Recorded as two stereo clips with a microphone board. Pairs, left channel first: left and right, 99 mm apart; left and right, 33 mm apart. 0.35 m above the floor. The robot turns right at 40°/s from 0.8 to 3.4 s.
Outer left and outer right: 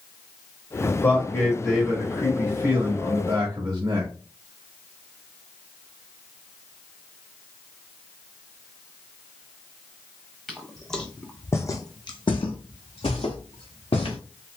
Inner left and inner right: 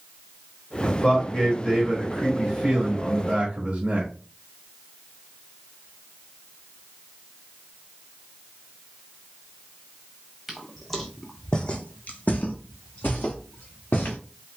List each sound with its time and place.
0.8 s a man speaking: 140° left, 1.3 m; by 4.1 s 120° right, 1.3 m
10.5 s footsteps: 5° right (ahead or behind), 1.1 m; by 14.2 s 70° left (ahead or behind), 1.6 m